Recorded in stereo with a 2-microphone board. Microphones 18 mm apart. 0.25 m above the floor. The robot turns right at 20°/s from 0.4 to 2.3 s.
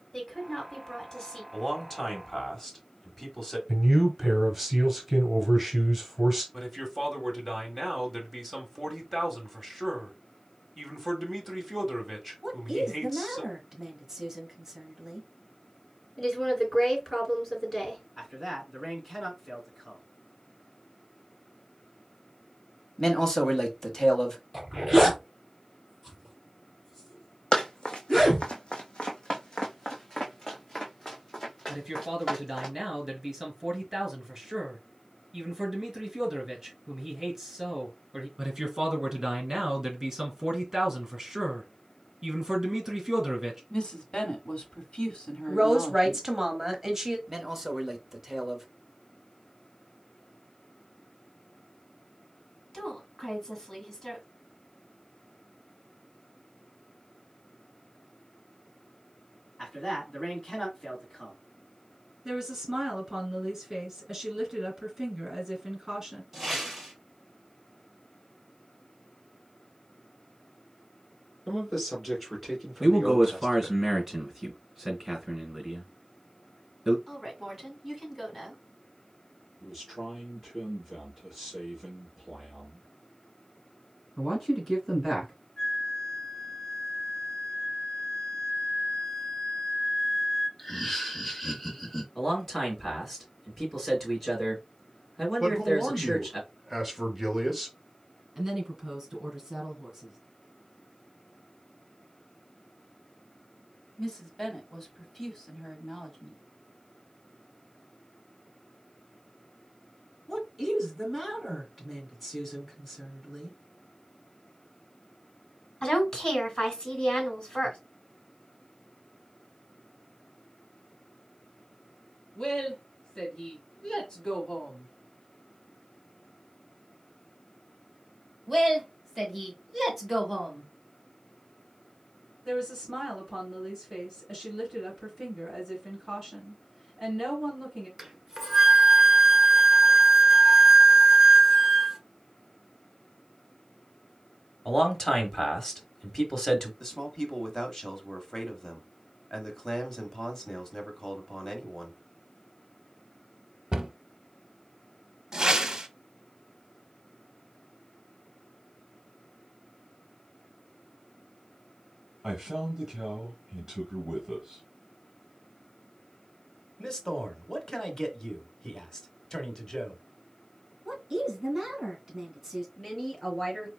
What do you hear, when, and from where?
0.1 s a woman speaking: 25° left (ahead or behind), 1.9 m; by 1.4 s 35° left (ahead or behind), 1.9 m
1.5 s a man speaking: 20° left (ahead or behind), 1.4 m
3.7 s a man speaking: 5° right (ahead or behind), 1.4 m
6.5 s a man speaking: 10° left (ahead or behind), 1.4 m
12.4 s a woman speaking: 20° right (ahead or behind), 1.3 m
16.2 s a woman speaking: 15° left (ahead or behind), 3.5 m
18.2 s a man speaking: 10° left (ahead or behind), 2.5 m
23.0 s a man speaking: 25° left (ahead or behind), 1.2 m
24.5 s a zipper: 10° left (ahead or behind), 2.5 m
27.5 s running footsteps: 55° left (ahead or behind), 0.9 m; by 32.7 s 15° left (ahead or behind), 2.5 m
31.7 s a man speaking: 25° right (ahead or behind), 1.7 m
38.4 s a man speaking: 20° right (ahead or behind), 2 m
43.7 s a woman speaking: 55° left (ahead or behind), 1.5 m
45.5 s a woman speaking: 20° right (ahead or behind), 1.0 m
47.3 s a man speaking: 10° right (ahead or behind), 0.9 m
52.7 s a woman speaking: 25° left (ahead or behind), 2.5 m
59.6 s a man speaking: 30° left (ahead or behind), 1.7 m
62.2 s a woman speaking: 20° right (ahead or behind), 2 m
66.3 s a whoosh: 5° right (ahead or behind), 3 m
71.5 s a man speaking: 5° left (ahead or behind), 2.5 m
72.8 s a man speaking: 15° right (ahead or behind), 2.5 m
77.1 s a woman speaking: 5° left (ahead or behind), 2.5 m
79.6 s a man speaking: 10° left (ahead or behind), 2.5 m
84.2 s a man speaking: 5° left (ahead or behind), 3.5 m
85.6 s a flute: 45° left (ahead or behind), 1.6 m
90.6 s laughter: 10° left (ahead or behind), 1.0 m
92.2 s a man speaking: 10° left (ahead or behind), 3 m
95.4 s a man speaking: 5° right (ahead or behind), 1.0 m
98.3 s a woman speaking: 20° right (ahead or behind), 2 m
104.0 s a woman speaking: 15° left (ahead or behind), 1.6 m
110.3 s a woman speaking: 5° left (ahead or behind), 2.5 m
115.8 s a woman speaking: 50° left (ahead or behind), 1.8 m
122.3 s a woman speaking: 45° left (ahead or behind), 1.5 m
128.5 s a woman speaking: centre (ahead or behind), 2 m
132.4 s a woman speaking: centre (ahead or behind), 3 m
138.0 s a flute: 20° right (ahead or behind), 1.0 m
144.7 s a man speaking: 25° left (ahead or behind), 1.1 m
146.8 s a man speaking: 25° left (ahead or behind), 1.0 m
153.7 s a cupboard door: 40° right (ahead or behind), 0.6 m
155.3 s a whoosh: 35° right (ahead or behind), 0.6 m
162.2 s a man speaking: 10° right (ahead or behind), 1.6 m
166.8 s a man speaking: 30° left (ahead or behind), 1.1 m
170.8 s a woman speaking: 15° right (ahead or behind), 3 m
172.8 s a woman speaking: 25° left (ahead or behind), 2.5 m